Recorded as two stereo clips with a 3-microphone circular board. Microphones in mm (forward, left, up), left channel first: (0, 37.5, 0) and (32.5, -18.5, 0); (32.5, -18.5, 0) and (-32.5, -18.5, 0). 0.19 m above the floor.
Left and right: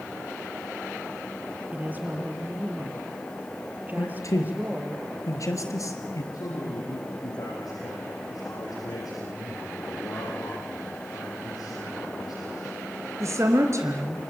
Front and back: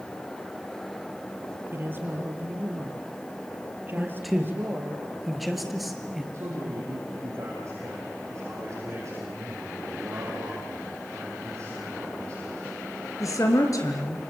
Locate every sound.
1.7 s a woman speaking: 125° right, 4.5 m
4.0 s a man speaking: 90° left, 3.5 m
6.3 s a man speaking: 140° left, 7 m
13.2 s a woman speaking: 25° right, 3 m